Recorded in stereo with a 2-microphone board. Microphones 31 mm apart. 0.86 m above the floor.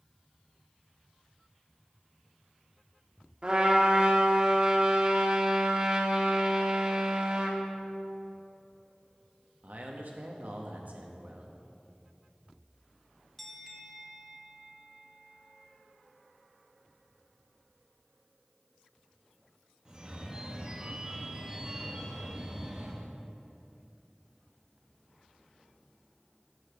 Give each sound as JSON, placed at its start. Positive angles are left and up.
{"t": 3.4, "sound": "a trumpet", "side_deg": -35, "distance_m": 1.1}
{"t": 9.6, "sound": "a man speaking", "side_deg": -60, "distance_m": 0.9}
{"t": 13.4, "sound": "a bell", "side_deg": 5, "distance_m": 1.1}
{"t": 19.9, "sound": "a phone ringing", "side_deg": -25, "distance_m": 0.7}